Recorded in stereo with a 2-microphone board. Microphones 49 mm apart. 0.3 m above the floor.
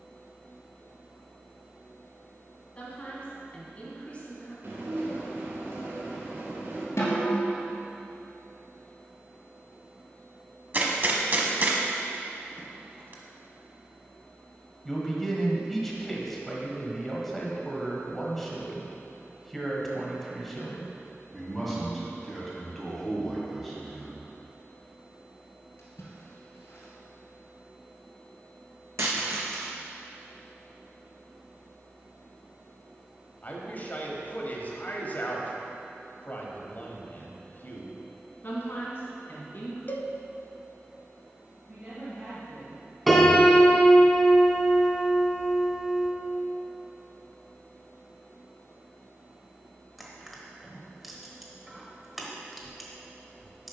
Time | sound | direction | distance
2.8 | a woman speaking | 30° left (ahead or behind) | 2.5 m
4.6 | dishes clattering | 70° right (ahead or behind) | 2.0 m
7.0 | a snare drum | 75° left (ahead or behind) | 2.5 m
10.7 | a gunshot | 40° right (ahead or behind) | 1.0 m
14.8 | a man speaking | 5° left (ahead or behind) | 1.4 m
21.3 | a man speaking | centre (ahead or behind) | 2.5 m
25.8 | a splash | 75° left (ahead or behind) | 2.5 m
29.0 | a dropped coin | 80° right | 1.4 m
33.4 | a man speaking | 40° left (ahead or behind) | 1.2 m
38.4 | a woman speaking | 55° left (ahead or behind) | 2 m
39.9 | a cowbell | 40° left (ahead or behind) | 0.5 m
41.7 | a woman speaking | 25° right (ahead or behind) | 1.8 m
43.1 | a piano | centre (ahead or behind) | 1.2 m
50.0 | crushing | centre (ahead or behind) | 1.2 m